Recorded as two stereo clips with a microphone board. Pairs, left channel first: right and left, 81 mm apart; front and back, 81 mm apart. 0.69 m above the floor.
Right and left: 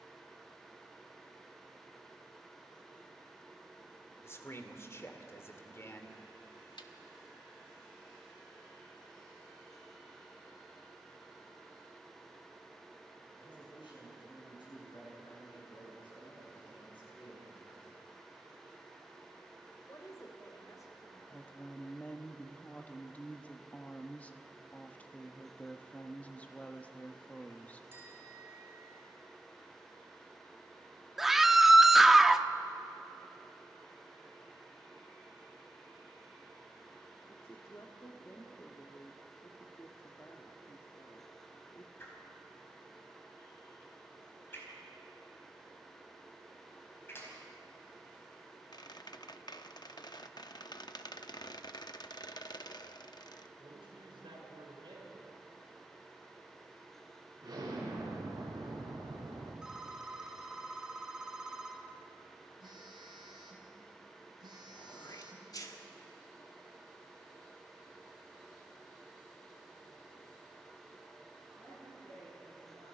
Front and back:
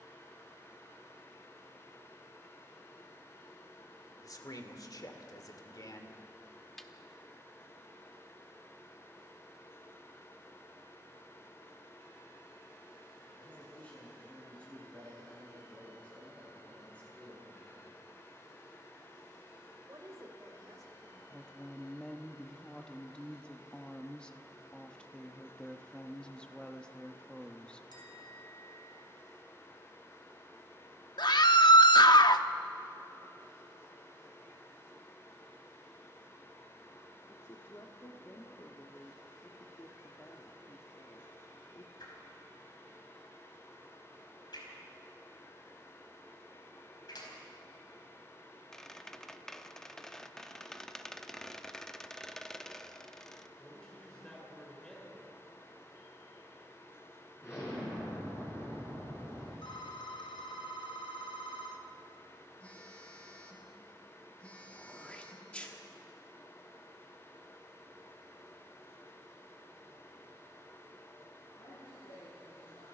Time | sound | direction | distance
4.2 | a man speaking | 35° right | 2 m
6.8 | a snare drum | 85° right | 1.2 m
13.4 | a man speaking | 75° right | 7.5 m
19.9 | a woman speaking | 135° right | 3 m
21.3 | a woman speaking | 60° right | 0.9 m
27.9 | a bell | 30° left | 4.5 m
31.2 | a scream | 5° left | 0.9 m
37.3 | a woman speaking | 45° right | 1.3 m
42.0 | a whoosh | 30° right | 4.5 m
48.7 | a squeak | 85° right | 0.7 m
53.6 | a woman speaking | 75° left | 8.5 m
57.4 | an explosion | 55° left | 8.5 m
59.6 | a phone ringing | 5° left | 2 m
62.6 | a phone buzzing | 75° left | 3 m
64.8 | throat clearing | 70° right | 1.9 m
71.6 | a woman speaking | 15° right | 9 m